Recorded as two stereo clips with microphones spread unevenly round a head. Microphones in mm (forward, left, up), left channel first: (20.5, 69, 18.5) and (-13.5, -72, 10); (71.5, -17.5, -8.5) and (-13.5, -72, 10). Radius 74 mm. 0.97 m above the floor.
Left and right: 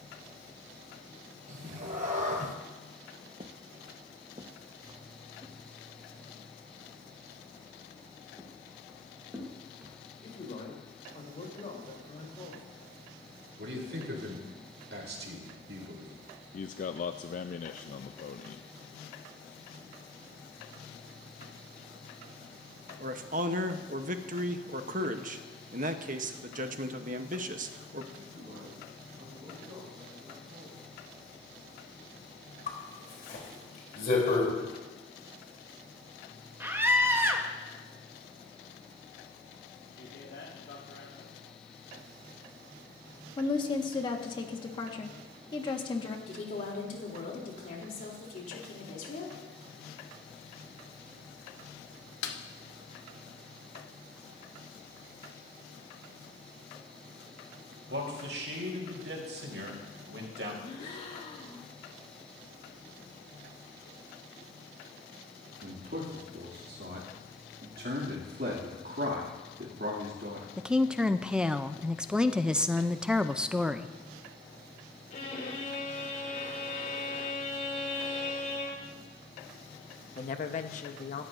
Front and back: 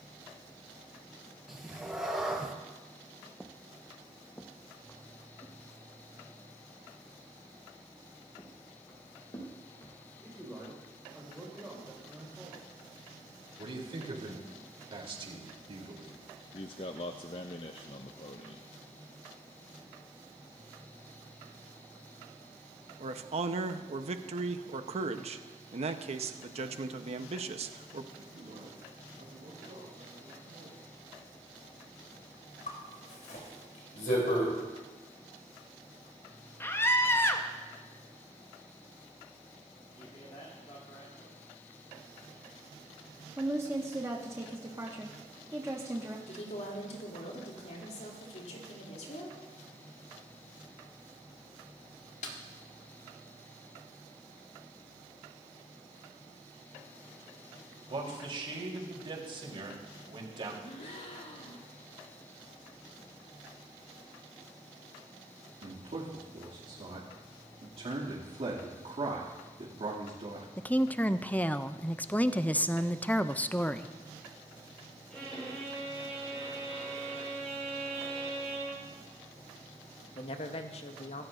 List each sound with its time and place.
1.5 s a cat meowing: 65° right, 2 m
3.4 s footsteps: 70° right, 1.2 m; by 9.9 s 20° right, 5.5 m
10.2 s a man speaking: 125° left, 5 m
13.6 s a man speaking: 115° right, 3.5 m
16.5 s a man speaking: 45° left, 0.6 m
23.0 s a man speaking: 130° right, 1.0 m
28.1 s a man speaking: 165° right, 5.5 m
32.7 s a zipper: 40° left, 3.5 m
36.6 s a scream: 30° right, 1.2 m
39.9 s a man speaking: 80° left, 3 m
43.4 s a woman speaking: 140° left, 1.7 m
46.3 s a woman speaking: 40° left, 3.5 m
52.2 s a snare drum: 75° left, 1.5 m
57.9 s a man speaking: 115° right, 4 m
60.6 s a gasp: 25° left, 2 m
65.6 s a man speaking: 125° right, 2.5 m
70.6 s a woman speaking: 25° right, 0.5 m
75.1 s a violin: 115° left, 4.5 m
80.2 s a woman speaking: 40° left, 1.1 m